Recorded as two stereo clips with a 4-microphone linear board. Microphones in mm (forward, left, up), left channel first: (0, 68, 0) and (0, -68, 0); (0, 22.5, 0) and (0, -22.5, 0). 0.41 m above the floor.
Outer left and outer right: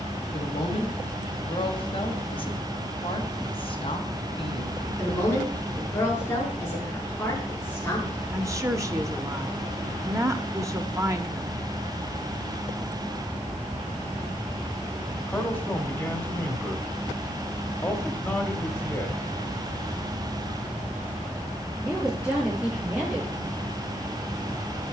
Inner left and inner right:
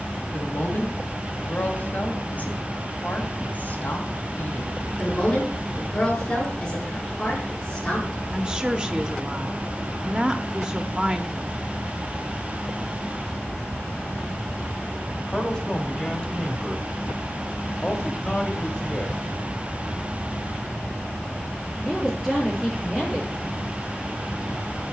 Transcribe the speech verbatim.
For the moment, the girl felt as if her heart had stopped beating. For the moment, the girl felt as if her heart had stopped. I'm sure she is alive, and that we shall find her. The colonel's tone began to whimper. Alfred nodded with yes. It was done as he commanded.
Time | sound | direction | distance
0.3 | a woman speaking | 40° left (ahead or behind) | 2 m
5.0 | a woman speaking | 15° left (ahead or behind) | 6 m
8.3 | a woman speaking | 20° right (ahead or behind) | 0.8 m
15.3 | a man speaking | 10° left (ahead or behind) | 1.4 m
21.8 | a woman speaking | 10° right (ahead or behind) | 7.5 m